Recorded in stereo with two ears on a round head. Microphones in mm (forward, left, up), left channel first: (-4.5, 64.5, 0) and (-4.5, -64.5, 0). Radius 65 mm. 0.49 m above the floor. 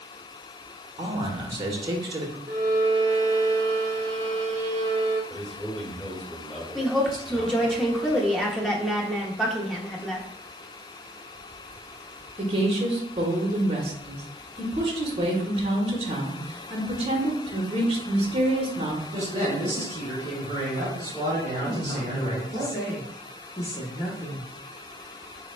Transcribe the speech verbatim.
Oh, Anna says takes to the... This rolling hills were lovely. We hoped to enjoy tranquility after that madman Buckingham had left. Sagacious, bold, and restless, he pushed his way from town to town and pretended to have reached the mysterious mountain. Just then, Missus Teeter came hurrying up to swat it down to say her right to say. He said nothing.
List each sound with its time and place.
1.0 s a man speaking: 30° right (ahead or behind), 0.7 m
2.5 s a violin: 60° right (ahead or behind), 2 m
5.3 s a man speaking: 5° left (ahead or behind), 1.0 m
6.8 s a woman speaking: centre (ahead or behind), 0.8 m
12.4 s a woman speaking: 40° right (ahead or behind), 0.8 m
19.1 s a man speaking: 45° right (ahead or behind), 1.6 m
21.6 s a woman speaking: 25° left (ahead or behind), 1.0 m